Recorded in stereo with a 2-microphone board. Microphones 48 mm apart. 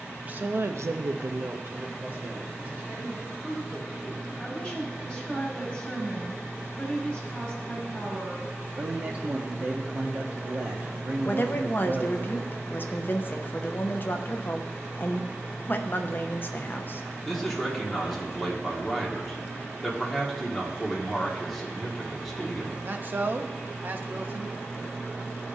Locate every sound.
0.2 s a woman speaking: 30° right (ahead or behind), 0.8 m; by 4.2 s 25° right (ahead or behind), 2.5 m
4.4 s a woman speaking: 20° left (ahead or behind), 4 m
8.8 s a man speaking: 45° right (ahead or behind), 0.7 m
11.2 s a woman speaking: 40° left (ahead or behind), 0.6 m
17.2 s a man speaking: 5° left (ahead or behind), 1.7 m
22.9 s a man speaking: 40° right (ahead or behind), 0.7 m